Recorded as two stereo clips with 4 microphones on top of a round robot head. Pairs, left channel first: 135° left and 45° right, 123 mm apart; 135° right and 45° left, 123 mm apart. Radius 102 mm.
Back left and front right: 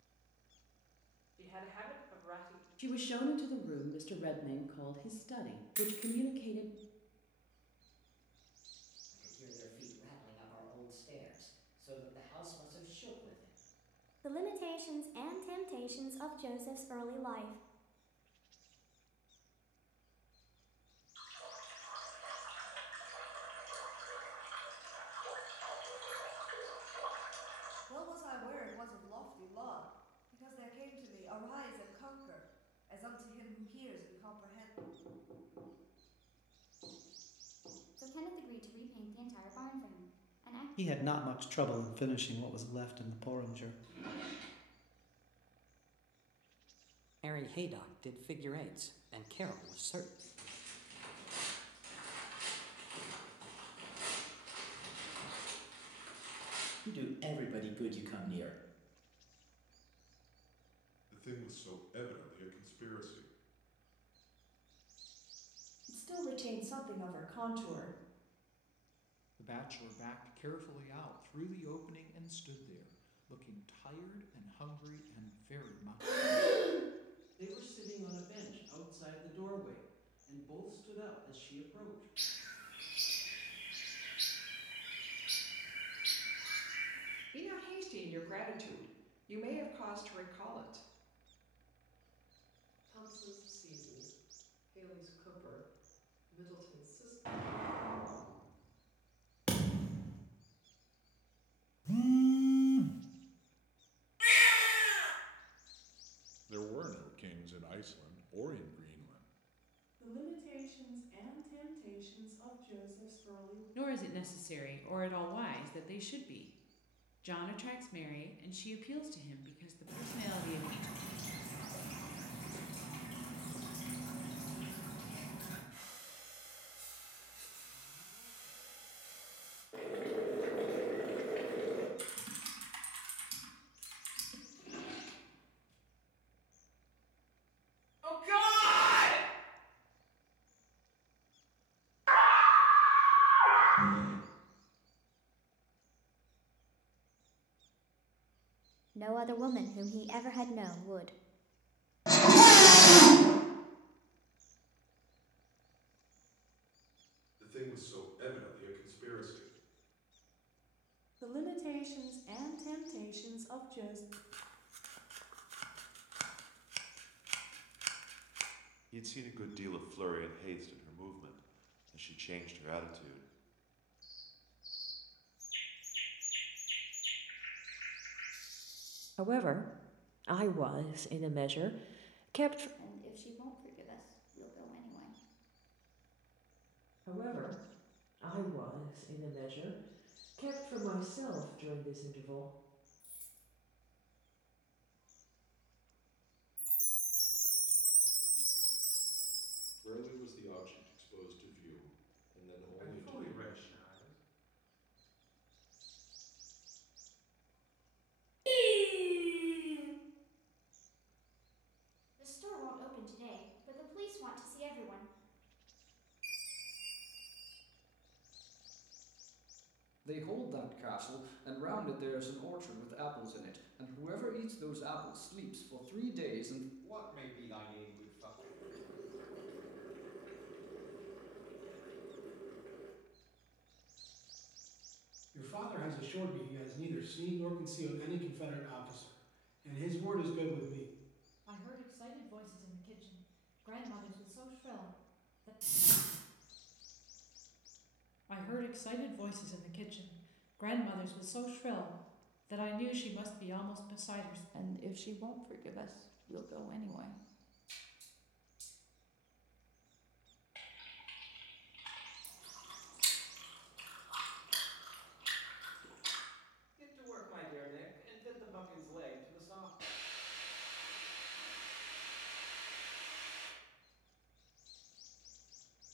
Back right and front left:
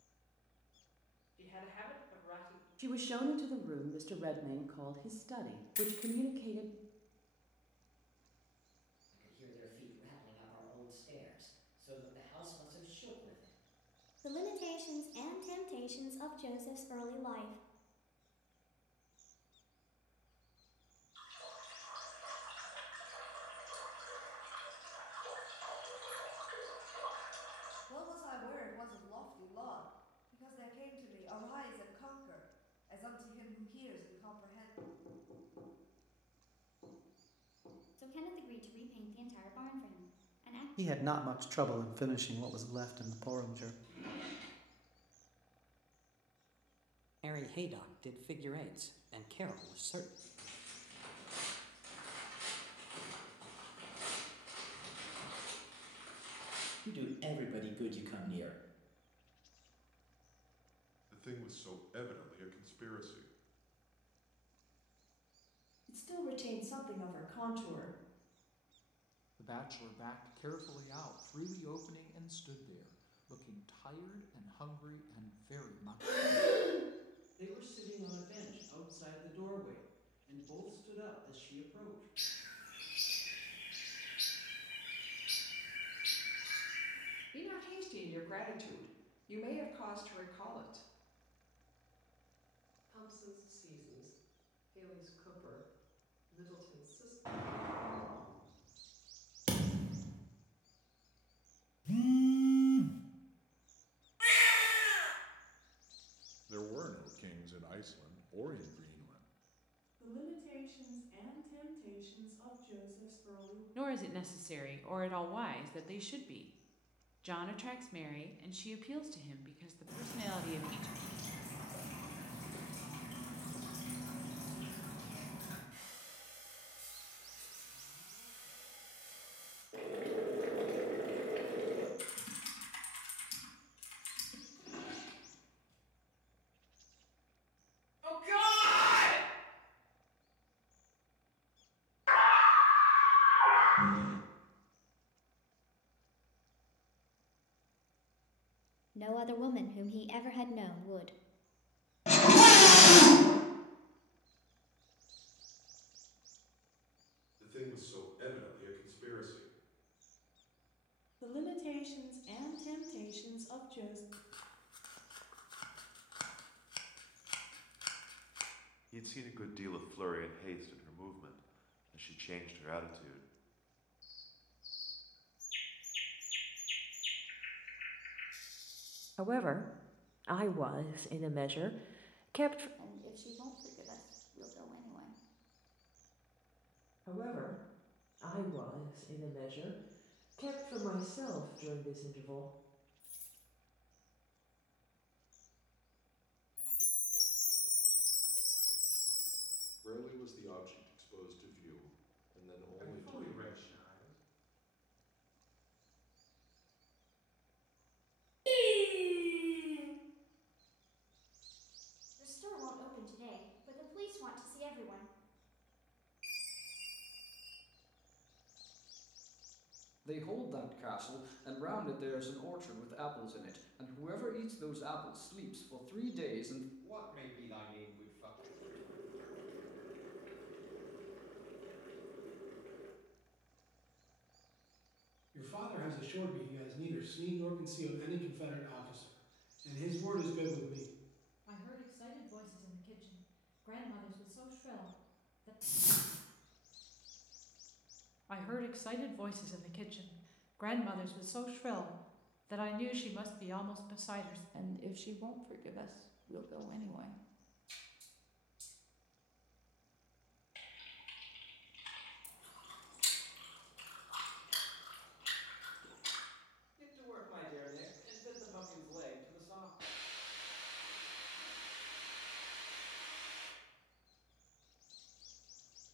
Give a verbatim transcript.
She had a habit of writing. She was shown into the room Mister Redmayne called his study, which communicated. I could hear their feet rattling up our old stairs, so that the house must have shook with it. The limitations and temptations of Joseph's early life. What was I wearing was of lofty law, because there came to me, arise and conquer, as unto him who hears and comprehends. So Kenneth agreed to repaint the entire barn for him. And he had not much trouble in finishing what was left in the porringer. Harry Haydock did figure eights, and Carol was certain. You do everybody good you come near. The thing was so evidently a conspiracy. It still retained something of her contour. The bachelor backed carefully out through the opening and stood there, looking tired and hungry and very much. They were sitting on a bench outside the doorway, and both stood up as she approached. Be not hasty in your gratitude. You may have cause to recall it. Thompson's Seasons, Haley's Cooper, Middleton's sister. There were no kings in Iceland or in Greenland. The limitations and temptations of Joseph's early. Nor is it necessary or at all wise that they should be. John attracts Mary, and she appeals to him because the personality of each. No other woman whom he ever had known would. The thing was so evidently a conspiracy. The limitations and temptations of Joseph. He had seen a good deal of flurry and haste in her movement, as she changed her attitude. However, I was, in a measure, kept... And if she won't forgive us, we'll go anyway. However, I was, in a measure, kept for myself during this interval. Rarely was the object exposed to view, and then only fully recognized. The store won't open today, but the police want to see everyone. They hold that castle, and round it there is an orchard with apples in it, and whoever eats those apples sleeps for three days and... What may be thy name, good fuck? Your father has assured me he has neither seen nor concealed any Confederate officer, and his word is good with me. I heard excited voices in the kitchen. Grandmother's was so shrill that... I heard excited voices in the kitchen. Grandmother's was so shrill that I knew she must be almost beside herself. And if she won't forgive us, we'll go anyway. Get to work, my dear Nick, and fit the buckin's leg to the saw.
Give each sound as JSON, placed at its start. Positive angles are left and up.
{"t": 1.4, "sound": "a woman speaking", "azimuth_deg": -110, "distance_m": 2.0}
{"t": 2.8, "sound": "a woman speaking", "azimuth_deg": 115, "distance_m": 0.8}
{"t": 5.8, "sound": "a dropped coin", "azimuth_deg": -115, "distance_m": 1.9}
{"t": 9.1, "sound": "a man speaking", "azimuth_deg": 25, "distance_m": 2.0}
{"t": 14.2, "sound": "a woman speaking", "azimuth_deg": -115, "distance_m": 1.0}
{"t": 21.1, "sound": "a running tap", "azimuth_deg": -15, "distance_m": 3.5}
{"t": 27.9, "sound": "a woman speaking", "azimuth_deg": -85, "distance_m": 2.0}
{"t": 34.8, "sound": "knocking", "azimuth_deg": -100, "distance_m": 1.9}
{"t": 38.0, "sound": "a woman speaking", "azimuth_deg": -165, "distance_m": 1.1}
{"t": 40.8, "sound": "a man speaking", "azimuth_deg": 110, "distance_m": 0.6}
{"t": 43.8, "sound": "a drawer", "azimuth_deg": 10, "distance_m": 3.0}
{"t": 47.2, "sound": "a man speaking", "azimuth_deg": 0, "distance_m": 0.5}
{"t": 50.2, "sound": "tearing paper", "azimuth_deg": -30, "distance_m": 2.5}
{"t": 56.9, "sound": "a man speaking", "azimuth_deg": 0, "distance_m": 1.2}
{"t": 61.1, "sound": "a man speaking", "azimuth_deg": 125, "distance_m": 1.2}
{"t": 65.9, "sound": "a woman speaking", "azimuth_deg": -95, "distance_m": 1.8}
{"t": 69.4, "sound": "a woman speaking", "azimuth_deg": 165, "distance_m": 0.6}
{"t": 76.0, "sound": "breathing", "azimuth_deg": -105, "distance_m": 2.0}
{"t": 77.4, "sound": "a woman speaking", "azimuth_deg": 5, "distance_m": 3.5}
{"t": 82.2, "sound": "a bird", "azimuth_deg": -115, "distance_m": 2.0}
{"t": 87.3, "sound": "a woman speaking", "azimuth_deg": -85, "distance_m": 1.7}
{"t": 92.9, "sound": "a woman speaking", "azimuth_deg": -15, "distance_m": 3.5}
{"t": 97.2, "sound": "an explosion", "azimuth_deg": -25, "distance_m": 1.0}
{"t": 99.5, "sound": "a thud", "azimuth_deg": 55, "distance_m": 0.8}
{"t": 101.8, "sound": "a phone buzzing", "azimuth_deg": -155, "distance_m": 0.7}
{"t": 104.2, "sound": "a baby crying", "azimuth_deg": 155, "distance_m": 1.7}
{"t": 106.5, "sound": "a man speaking", "azimuth_deg": -10, "distance_m": 0.6}
{"t": 110.0, "sound": "a woman speaking", "azimuth_deg": -30, "distance_m": 3.5}
{"t": 113.8, "sound": "a woman speaking", "azimuth_deg": 130, "distance_m": 0.7}
{"t": 119.9, "sound": "dripping", "azimuth_deg": 170, "distance_m": 1.1}
{"t": 125.7, "sound": "breathing", "azimuth_deg": 30, "distance_m": 3.0}
{"t": 129.7, "sound": "boiling", "azimuth_deg": 60, "distance_m": 1.0}
{"t": 132.0, "sound": "typing on a keyboard", "azimuth_deg": -90, "distance_m": 1.3}
{"t": 134.6, "sound": "a drawer", "azimuth_deg": 160, "distance_m": 1.0}
{"t": 138.0, "sound": "a shout", "azimuth_deg": 10, "distance_m": 3.5}
{"t": 142.1, "sound": "a scream", "azimuth_deg": -90, "distance_m": 1.0}
{"t": 148.9, "sound": "a woman speaking", "azimuth_deg": -110, "distance_m": 0.5}
{"t": 152.1, "sound": "a scream", "azimuth_deg": -160, "distance_m": 1.5}
{"t": 157.4, "sound": "a man speaking", "azimuth_deg": 5, "distance_m": 3.5}
{"t": 161.2, "sound": "a woman speaking", "azimuth_deg": -110, "distance_m": 1.0}
{"t": 164.1, "sound": "scissors", "azimuth_deg": -80, "distance_m": 0.5}
{"t": 168.9, "sound": "a man speaking", "azimuth_deg": -60, "distance_m": 0.9}
{"t": 174.0, "sound": "a bird", "azimuth_deg": -160, "distance_m": 1.2}
{"t": 179.2, "sound": "a woman speaking", "azimuth_deg": -30, "distance_m": 0.5}
{"t": 182.8, "sound": "a woman speaking", "azimuth_deg": 105, "distance_m": 0.8}
{"t": 187.1, "sound": "a woman speaking", "azimuth_deg": -60, "distance_m": 1.1}
{"t": 193.0, "sound": "keys jangling", "azimuth_deg": -170, "distance_m": 1.3}
{"t": 196.6, "sound": "a chime", "azimuth_deg": -115, "distance_m": 2.5}
{"t": 199.8, "sound": "a man speaking", "azimuth_deg": 160, "distance_m": 1.3}
{"t": 202.8, "sound": "a man speaking", "azimuth_deg": -20, "distance_m": 3.5}
{"t": 208.5, "sound": "singing", "azimuth_deg": -5, "distance_m": 2.0}
{"t": 212.2, "sound": "a woman speaking", "azimuth_deg": -10, "distance_m": 1.9}
{"t": 216.2, "sound": "a chime", "azimuth_deg": 25, "distance_m": 3.0}
{"t": 220.1, "sound": "a man speaking", "azimuth_deg": -50, "distance_m": 1.2}
{"t": 226.8, "sound": "a man speaking", "azimuth_deg": 5, "distance_m": 2.5}
{"t": 228.4, "sound": "boiling", "azimuth_deg": 10, "distance_m": 0.8}
{"t": 235.3, "sound": "a man speaking", "azimuth_deg": 0, "distance_m": 3.0}
{"t": 241.5, "sound": "a woman speaking", "azimuth_deg": -95, "distance_m": 1.1}
{"t": 245.6, "sound": "a whoosh", "azimuth_deg": -65, "distance_m": 1.3}
{"t": 248.3, "sound": "a woman speaking", "azimuth_deg": 145, "distance_m": 0.8}
{"t": 254.5, "sound": "a woman speaking", "azimuth_deg": 0, "distance_m": 0.6}
{"t": 257.7, "sound": "a splash", "azimuth_deg": -5, "distance_m": 2.5}
{"t": 260.6, "sound": "typing on a keyboard", "azimuth_deg": -145, "distance_m": 1.3}
{"t": 262.2, "sound": "chewing", "azimuth_deg": -95, "distance_m": 1.7}
{"t": 266.8, "sound": "a man speaking", "azimuth_deg": -15, "distance_m": 4.0}
{"t": 269.8, "sound": "a hiss", "azimuth_deg": -15, "distance_m": 3.0}